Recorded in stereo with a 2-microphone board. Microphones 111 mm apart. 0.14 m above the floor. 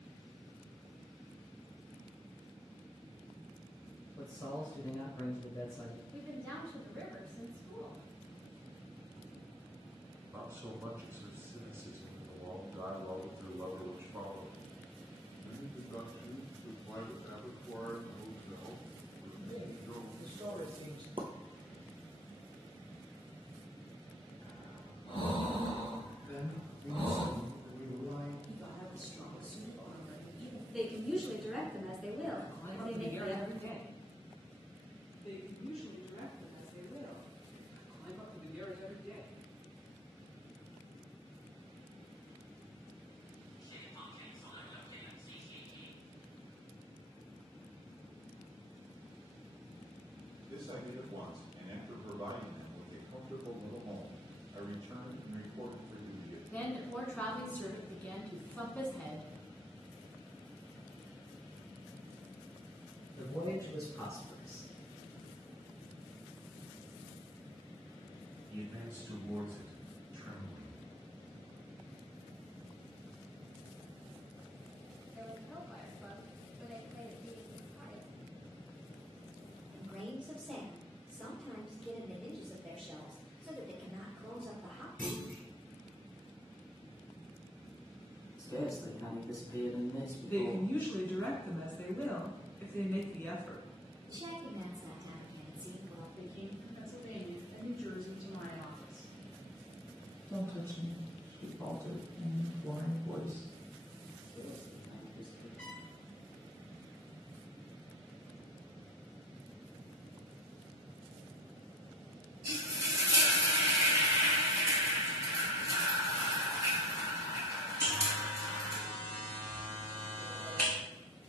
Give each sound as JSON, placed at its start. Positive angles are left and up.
{"t": 4.2, "sound": "a man speaking", "side_deg": 35, "distance_m": 1.9}
{"t": 6.1, "sound": "a woman speaking", "side_deg": 15, "distance_m": 1.5}
{"t": 10.3, "sound": "a man speaking", "side_deg": -25, "distance_m": 1.1}
{"t": 15.4, "sound": "a man speaking", "side_deg": 20, "distance_m": 1.7}
{"t": 19.4, "sound": "a man speaking", "side_deg": -40, "distance_m": 2.0}
{"t": 21.2, "sound": "a pop", "side_deg": -50, "distance_m": 0.9}
{"t": 24.4, "sound": "breathing", "side_deg": 55, "distance_m": 1.6}
{"t": 26.2, "sound": "a man speaking", "side_deg": 20, "distance_m": 2.0}
{"t": 28.5, "sound": "a woman speaking", "side_deg": 15, "distance_m": 1.6}
{"t": 30.7, "sound": "a woman speaking", "side_deg": -5, "distance_m": 1.4}
{"t": 32.4, "sound": "a man speaking", "side_deg": 20, "distance_m": 1.1}
{"t": 35.2, "sound": "a woman speaking", "side_deg": 30, "distance_m": 2.0}
{"t": 37.7, "sound": "a man speaking", "side_deg": 0, "distance_m": 1.4}
{"t": 43.6, "sound": "whispering", "side_deg": 45, "distance_m": 2.5}
{"t": 50.5, "sound": "a man speaking", "side_deg": -40, "distance_m": 1.7}
{"t": 56.5, "sound": "a woman speaking", "side_deg": 15, "distance_m": 1.0}
{"t": 63.2, "sound": "a man speaking", "side_deg": 30, "distance_m": 2.0}
{"t": 68.5, "sound": "a man speaking", "side_deg": -20, "distance_m": 1.4}
{"t": 75.1, "sound": "a woman speaking", "side_deg": -5, "distance_m": 1.3}
{"t": 79.7, "sound": "a woman speaking", "side_deg": -5, "distance_m": 2.0}
{"t": 85.0, "sound": "a clunk", "side_deg": 15, "distance_m": 1.7}
{"t": 88.4, "sound": "a man speaking", "side_deg": 30, "distance_m": 1.3}
{"t": 90.3, "sound": "a woman speaking", "side_deg": 15, "distance_m": 1.4}
{"t": 94.1, "sound": "a woman speaking", "side_deg": -35, "distance_m": 1.4}
{"t": 96.2, "sound": "a woman speaking", "side_deg": 30, "distance_m": 2.5}
{"t": 100.3, "sound": "a woman speaking", "side_deg": 20, "distance_m": 1.2}
{"t": 104.2, "sound": "a man speaking", "side_deg": 50, "distance_m": 2.0}
{"t": 105.6, "sound": "a trumpet", "side_deg": 10, "distance_m": 1.3}
{"t": 112.5, "sound": "frying", "side_deg": -25, "distance_m": 2.0}
{"t": 117.8, "sound": "a buzzer", "side_deg": 15, "distance_m": 1.4}